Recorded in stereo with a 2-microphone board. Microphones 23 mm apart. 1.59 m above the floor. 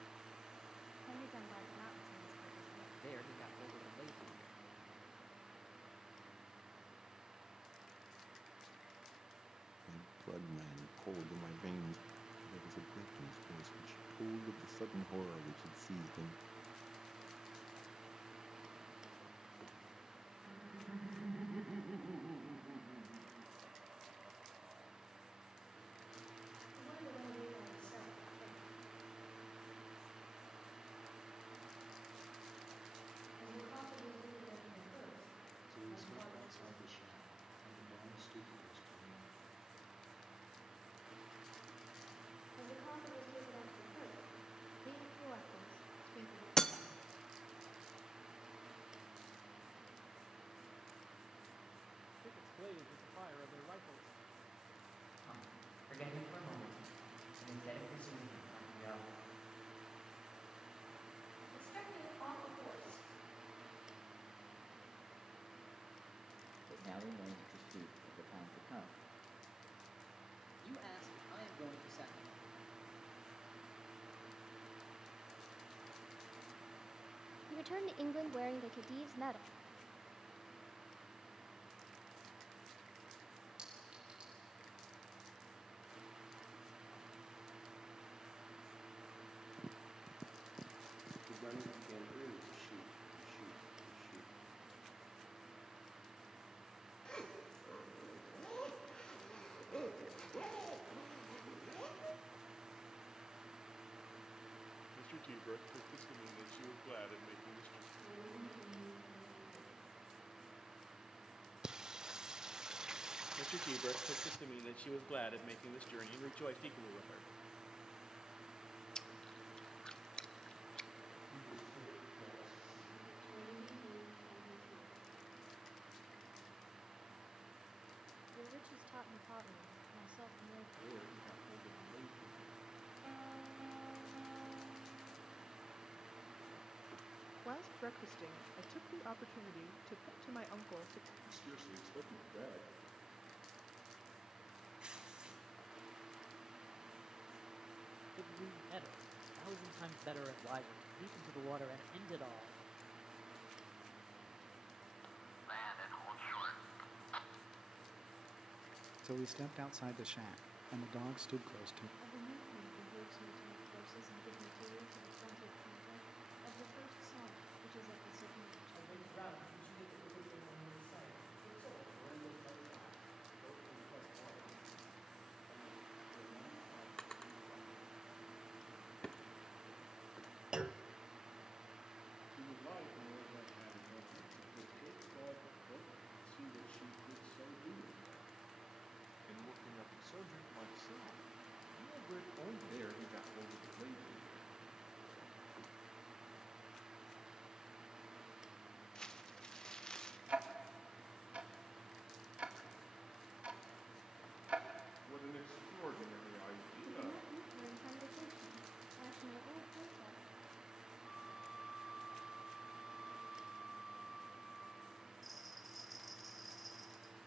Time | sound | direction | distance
1.1 | a woman speaking | 15° left (ahead or behind) | 1.7 m
3.0 | a man speaking | 70° left (ahead or behind) | 1.5 m
9.9 | a man speaking | 5° right (ahead or behind) | 0.7 m
20.4 | laughter | 30° right (ahead or behind) | 2 m
26.8 | a woman speaking | 60° left (ahead or behind) | 7 m
33.4 | a woman speaking | 85° left | 9.5 m
35.7 | a man speaking | 5° right (ahead or behind) | 4.5 m
42.6 | a woman speaking | 65° left (ahead or behind) | 4.5 m
44.8 | a woman speaking | 85° left | 3.5 m
46.6 | breaking glass | 25° left (ahead or behind) | 1.1 m
52.2 | a man speaking | 25° right (ahead or behind) | 0.9 m
55.2 | a man speaking | 85° left | 8 m
61.5 | a woman speaking | 90° left | 10 m
66.7 | a man speaking | 15° right (ahead or behind) | 2 m
70.6 | a man speaking | 20° left (ahead or behind) | 3.5 m
77.5 | a woman speaking | 10° right (ahead or behind) | 0.5 m
83.6 | a clink | 45° right (ahead or behind) | 9.5 m
89.6 | tapping | 30° left (ahead or behind) | 0.6 m
91.2 | a man speaking | 5° left (ahead or behind) | 3.5 m
97.0 | a zipper | 45° left (ahead or behind) | 3.5 m
102.0 | a flute | 60° left (ahead or behind) | 1.6 m
105.0 | a man speaking | 70° left (ahead or behind) | 1.4 m
107.9 | a woman speaking | 40° left (ahead or behind) | 8.5 m
111.6 | singing | 30° right (ahead or behind) | 0.7 m
113.4 | a man speaking | 70° left (ahead or behind) | 1.2 m
119.0 | chewing | 35° left (ahead or behind) | 0.7 m
121.3 | a man speaking | 35° right (ahead or behind) | 8.5 m
123.2 | a woman speaking | 65° left (ahead or behind) | 4.5 m
128.3 | a woman speaking | 65° right (ahead or behind) | 1.3 m
130.8 | a man speaking | 45° left (ahead or behind) | 1.2 m
133.0 | a piano | 35° right (ahead or behind) | 5.5 m
137.4 | a woman speaking | 25° left (ahead or behind) | 0.7 m
141.2 | a man speaking | 25° right (ahead or behind) | 3 m
144.8 | tearing paper | 50° right (ahead or behind) | 2.5 m
148.2 | a man speaking | 55° right (ahead or behind) | 0.9 m
155.0 | a man speaking | 55° left (ahead or behind) | 1.2 m
159.0 | a man speaking | 40° right (ahead or behind) | 0.7 m
162.0 | a woman speaking | 10° right (ahead or behind) | 2.5 m
168.7 | a woman speaking | 75° left (ahead or behind) | 7 m
171.9 | a man speaking | 50° left (ahead or behind) | 6 m
177.0 | a drawer | 30° left (ahead or behind) | 1.0 m
180.5 | a clunk | 40° right (ahead or behind) | 0.6 m
182.4 | a man speaking | 60° left (ahead or behind) | 3.5 m
189.3 | a man speaking | 5° right (ahead or behind) | 2 m
192.6 | a man speaking | 65° right (ahead or behind) | 3 m
198.9 | crumpling | 35° left (ahead or behind) | 1.0 m
200.3 | ticking | 70° right (ahead or behind) | 2.5 m
205.1 | a man speaking | 60° left (ahead or behind) | 2.5 m
206.8 | a woman speaking | 55° right (ahead or behind) | 2 m
211.0 | a flute | 30° left (ahead or behind) | 0.9 m
215.2 | a bell | centre (ahead or behind) | 2 m